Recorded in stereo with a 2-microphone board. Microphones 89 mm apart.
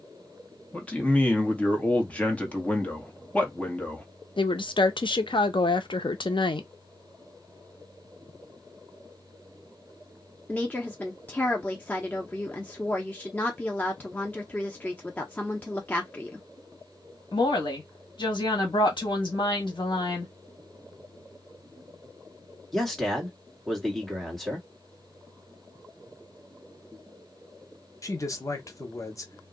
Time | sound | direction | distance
0.7 | a man speaking | 15° left (ahead or behind) | 1.2 m
4.4 | a woman speaking | 65° left (ahead or behind) | 0.6 m
10.5 | a woman speaking | 20° left (ahead or behind) | 0.7 m
17.3 | a woman speaking | 60° left (ahead or behind) | 1.6 m
22.7 | a man speaking | centre (ahead or behind) | 1.5 m
28.0 | a man speaking | 35° left (ahead or behind) | 0.8 m